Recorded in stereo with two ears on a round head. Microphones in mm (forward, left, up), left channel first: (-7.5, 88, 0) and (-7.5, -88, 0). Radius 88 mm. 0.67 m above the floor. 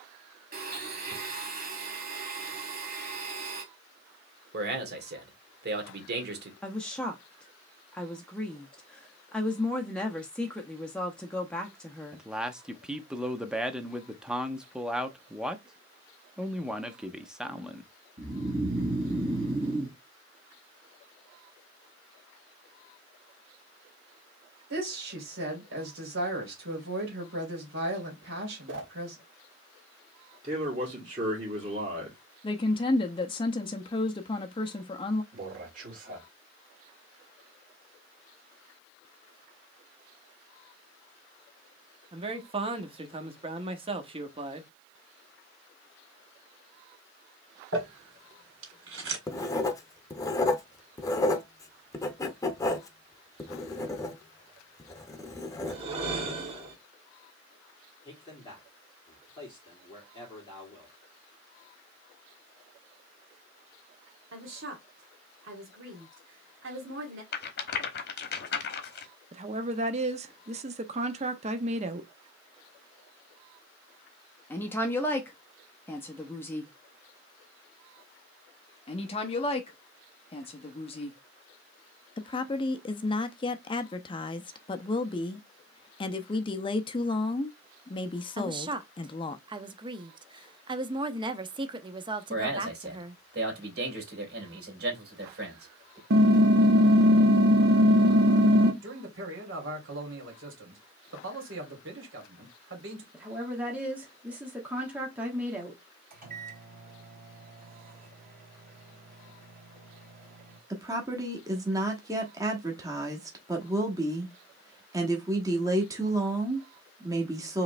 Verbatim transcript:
Whereas, I said, they ought to be dangerous to... I was shocked. I was grieved. I was more than ever secretly resolved to go back to her. At last you peep below the bed and with the tongs pull out, what? Only one of Gibby's salmon. This she said, as desirous to avoid her brother's violent passion at present. Taylor wasn't sure he was alive. They contended that sentence imposed upon a person for un... Borrachuza. I'm very fond of Sir Thomas Brown myself, she replied. Take them back and place them wherever thou wilt. I was shocked. I was grieved. I was more than a... But however that is, this is the contract I've made out. Any time you like, answered the woozy. Any time you like, answered the woozy. The property is not yet advertised, but will be, and if we delay too long, may be sold I was shocked. and lost. I was grieved. I was more than ever secretly resolved to Whereas, go back I said, to her. They ought to be dangerous to their enemies and gentle to their friends. During the period of our colonial existence, the policy of the British government had been to... But however that is, this is the contract I've made out. The property is not yet advertised, but will be, and if we delay too long, may be sold.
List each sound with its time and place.
0.5 s a blender: 45° right (ahead or behind), 2 m
4.5 s a man speaking: 55° right (ahead or behind), 1.8 m
6.6 s a woman speaking: 5° left (ahead or behind), 0.7 m
12.1 s a man speaking: 5° right (ahead or behind), 0.6 m
18.2 s snoring: 70° right (ahead or behind), 3 m
24.7 s a woman speaking: 70° right (ahead or behind), 2.5 m
28.7 s a whoosh: 65° right (ahead or behind), 1.2 m
30.4 s a man speaking: 25° right (ahead or behind), 2.0 m
32.4 s a woman speaking: 25° left (ahead or behind), 0.6 m
35.3 s a man speaking: 45° right (ahead or behind), 2 m
42.1 s a man speaking: 30° right (ahead or behind), 1.0 m
47.7 s crumpling: 75° right (ahead or behind), 3 m
49.3 s writing: 15° left (ahead or behind), 0.7 m
55.7 s a whoosh: 30° right (ahead or behind), 1.7 m
58.0 s a man speaking: 20° left (ahead or behind), 2 m
64.3 s a woman speaking: 65° right (ahead or behind), 1.3 m
67.3 s a rattle: 55° left (ahead or behind), 1.0 m
69.3 s a woman speaking: 35° right (ahead or behind), 0.7 m
74.5 s a woman speaking: 10° left (ahead or behind), 0.8 m
78.9 s a woman speaking: 30° left (ahead or behind), 0.8 m
82.2 s a woman speaking: 25° left (ahead or behind), 0.5 m
88.4 s a woman speaking: 25° right (ahead or behind), 0.6 m
92.3 s a man speaking: 60° right (ahead or behind), 2.5 m
96.1 s typing on a keyboard: 50° right (ahead or behind), 1.0 m
98.8 s a man speaking: 65° right (ahead or behind), 2.5 m
103.1 s a woman speaking: 10° right (ahead or behind), 1.3 m
106.1 s a microwave: 50° right (ahead or behind), 2.5 m
110.7 s a woman speaking: 15° right (ahead or behind), 1.1 m